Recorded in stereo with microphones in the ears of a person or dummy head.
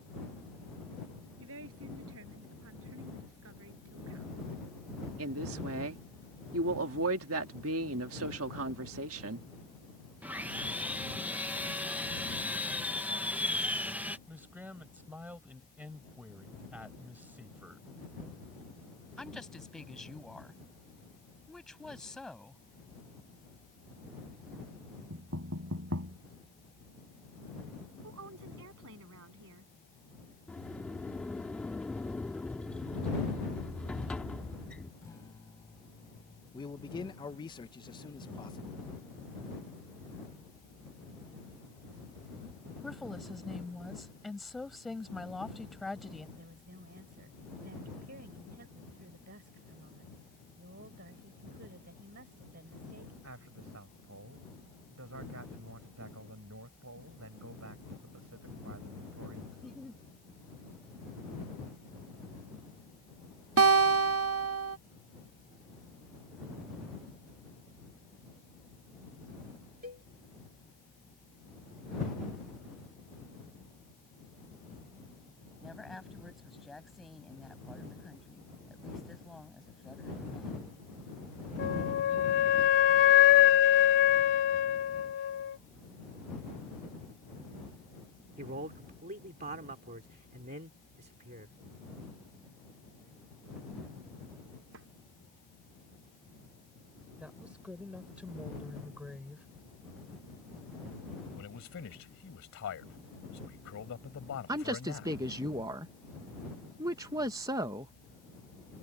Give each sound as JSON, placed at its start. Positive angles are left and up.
{"t": 1.4, "sound": "a woman speaking", "side_deg": -80}
{"t": 5.2, "sound": "a woman speaking", "side_deg": -75}
{"t": 10.2, "sound": "sawing", "side_deg": -5}
{"t": 14.3, "sound": "a man speaking", "side_deg": -10}
{"t": 19.2, "sound": "a woman speaking", "side_deg": 0}
{"t": 25.1, "sound": "knocking", "side_deg": -85}
{"t": 28.0, "sound": "a woman speaking", "side_deg": -85}
{"t": 30.5, "sound": "a sliding door", "side_deg": 5}
{"t": 35.0, "sound": "a guitar", "side_deg": 15}
{"t": 36.5, "sound": "a man speaking", "side_deg": 20}
{"t": 42.8, "sound": "a woman speaking", "side_deg": 0}
{"t": 46.4, "sound": "a woman speaking", "side_deg": -50}
{"t": 53.2, "sound": "a man speaking", "side_deg": -80}
{"t": 59.5, "sound": "a giggle", "side_deg": 0}
{"t": 63.6, "sound": "a guitar", "side_deg": -80}
{"t": 69.8, "sound": "a cowbell", "side_deg": -40}
{"t": 75.6, "sound": "a woman speaking", "side_deg": 0}
{"t": 81.6, "sound": "a flute", "side_deg": 45}
{"t": 88.4, "sound": "a man speaking", "side_deg": -45}
{"t": 94.7, "sound": "a snare drum", "side_deg": -70}
{"t": 97.2, "sound": "a woman speaking", "side_deg": -5}
{"t": 101.3, "sound": "a man speaking", "side_deg": 80}
{"t": 104.5, "sound": "a woman speaking", "side_deg": -20}